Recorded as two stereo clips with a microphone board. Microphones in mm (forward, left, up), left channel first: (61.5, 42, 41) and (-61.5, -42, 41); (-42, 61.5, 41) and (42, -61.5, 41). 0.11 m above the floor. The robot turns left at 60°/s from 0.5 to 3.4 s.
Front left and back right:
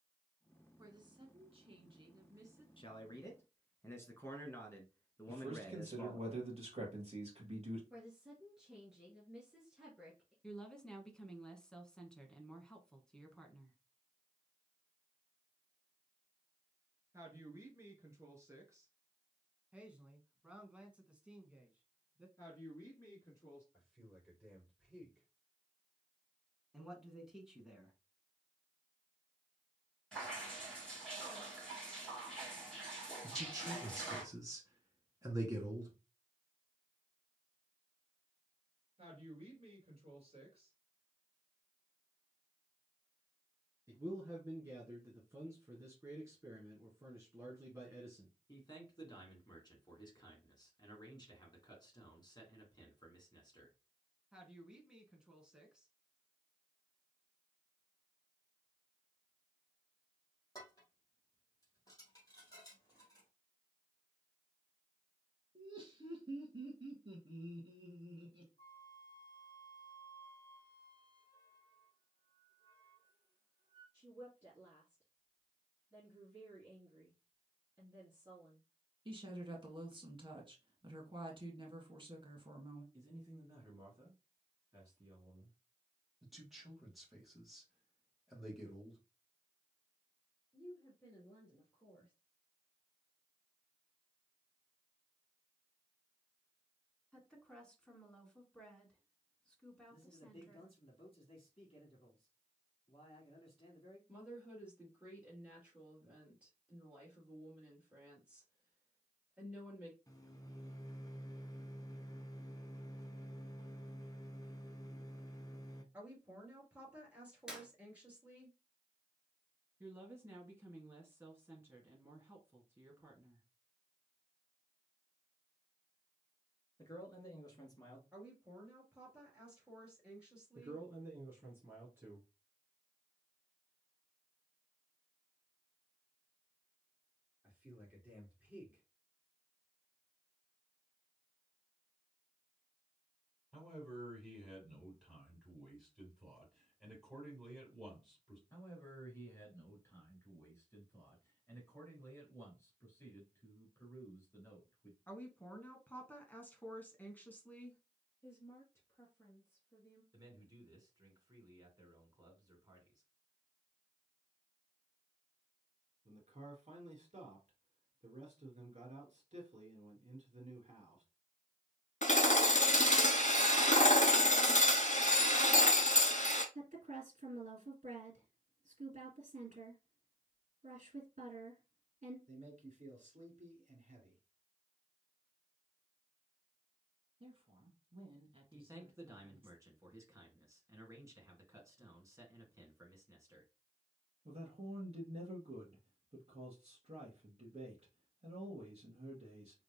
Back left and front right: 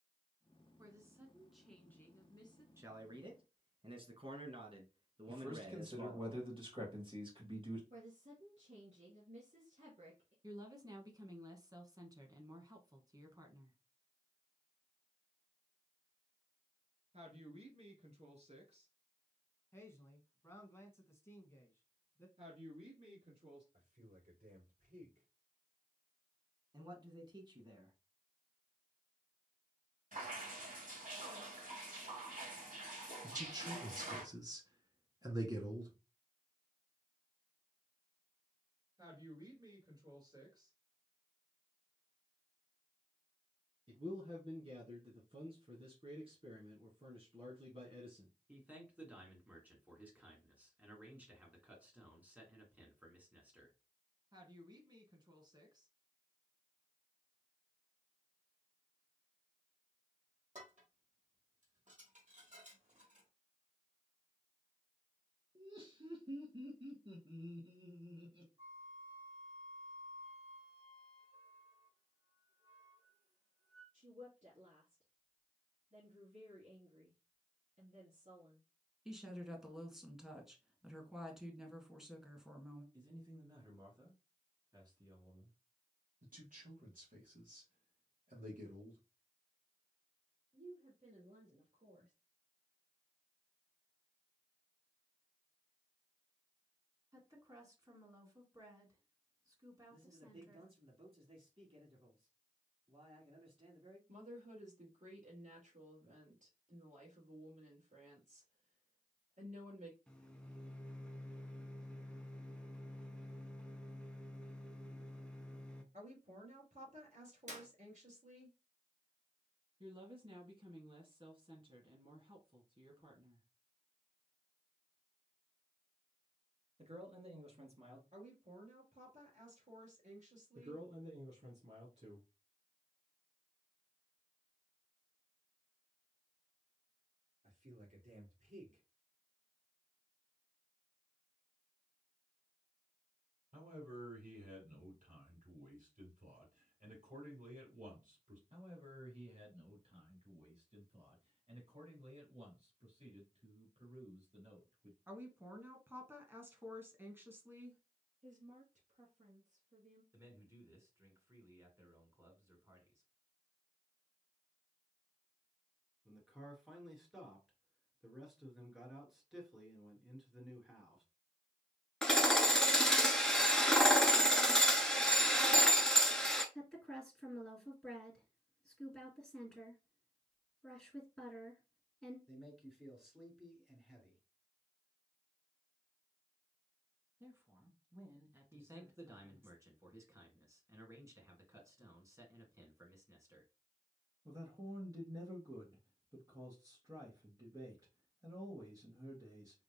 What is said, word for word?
For the sudden changing of Missus Shall I read it? And as the coroner nodded, the woman read. First consider whether the discrepancies could be due to... For the sudden changing of Missus Tebrick. Your love is now becoming less self-centered and more helpful to your partner. Have you read me, Control six? Occasionally, Brown glanced at the steam gauge. The... Have you read me, Control... I feel like a damned pig. And what do they teach you there? They take treatment spaces, and they get old. Have you read me, Control six? It will have been gathered that the funds for this great experiment were furnished largely by Edison. He thanked the diamond merchant for his kindness and arranged to have the cut stone set in a pin for Miss Nestor. Have you read me, Control six? She wept at last, then grew very angry, and then sullen. He shuddered at the loathsome touch, but her quietude never forsook her for a moment. Is anything the matter, Martha? Asked the young woman. The two children's faces, and they get old. You have been in London, of course. Cut the crust from a loaf of bread. Scoop out Listen the center. Listen to the big buns from the boats as they speak at intervals. Why, I can understand the very... Motherhood is the great and natural event in the life of a woman in France. And no one make... Are we poor now, Papa? Asked Horace anxiously. Your love is now becoming less self-centered and more helpful to your partner. The girl and the Englishman smiled. Are we poor now, Papa? Asked Horace anxiously. The girl and the Englishman smiled too. I feel like a damned pig. However, he had no time to waste in thought, and accordingly at once... However, he had no time to waste in thought, and accordingly at once proceeded to peruse the note which... Are we poor now, Papa? Asked Horace anxiously. His marked preference for the... The men who do this drink freely at their own clubs or parties. When the car finally stopped, the rest of them got out stiffly and went into the new house. Cut the crust from a loaf of bread, scoop out the center, brush with butter, and... They make you feel sleepy and heavy. Therefore, when at... He thanked the diamond merchant for his kindness and arranged to have the cut stone set in a pin for Miss Nestor. Well, that horn did never good, but caused strife and debate, and always in her days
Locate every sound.
0.8 s a woman speaking: 100° right, 1.4 m; by 2.7 s 150° left, 1.4 m
2.8 s a man speaking: 10° left, 1.4 m; by 6.3 s 30° right, 1.4 m
5.3 s a man speaking: 105° right, 2.5 m
7.9 s a woman speaking: 60° right, 2 m
10.4 s a woman speaking: 45° right, 1.1 m
17.1 s a woman speaking: 80° right, 1.8 m
19.7 s a man speaking: 150° left, 1.1 m
22.4 s a woman speaking: 25° right, 2.5 m
23.7 s a man speaking: 55° right, 4 m
26.7 s a man speaking: 60° right, 1.5 m
30.1 s dripping: 50° right, 4 m
33.2 s a man speaking: 95° right, 1.7 m
39.0 s a woman speaking: 110° right, 3 m
43.9 s a man speaking: 85° right, 1.6 m
48.5 s a man speaking: 15° left, 1.6 m
54.3 s a woman speaking: 65° right, 1.4 m
60.5 s dishes clattering: 30° right, 3 m
65.5 s laughter: 100° right, 2 m
68.6 s a flute: 15° right, 3 m
73.9 s a woman speaking: 75° right, 3 m
79.0 s a woman speaking: 140° right, 1.4 m
82.9 s a man speaking: 100° right, 1.9 m
86.2 s a man speaking: 55° right, 3 m
90.5 s a woman speaking: 35° right, 3 m
97.1 s a woman speaking: 40° right, 1.8 m
99.9 s a man speaking: 15° right, 3.5 m
104.1 s a woman speaking: 65° right, 3 m
110.1 s a microwave: 50° left, 0.9 m
115.9 s a woman speaking: 70° right, 3 m
117.5 s a clap: 60° right, 1.5 m
119.8 s a woman speaking: 80° right, 1.7 m
126.8 s a man speaking: 25° right, 1.9 m
128.1 s a woman speaking: 65° right, 3 m
130.6 s a man speaking: 75° right, 2 m
137.4 s a man speaking: 65° right, 3.5 m
143.5 s a man speaking: 55° right, 4.5 m
148.5 s a man speaking: 30° right, 3 m
155.1 s a woman speaking: 15° right, 1.1 m
158.2 s a woman speaking: 35° right, 2.5 m
160.1 s a man speaking: 110° right, 2 m
166.1 s a man speaking: 145° right, 2 m
172.0 s hammering: 40° left, 0.8 m
176.6 s a woman speaking: 150° right, 2.5 m
182.3 s a man speaking: 140° right, 3 m
187.2 s a woman speaking: 120° right, 1.7 m
188.5 s a man speaking: 100° right, 1.5 m
194.2 s a man speaking: 115° right, 2 m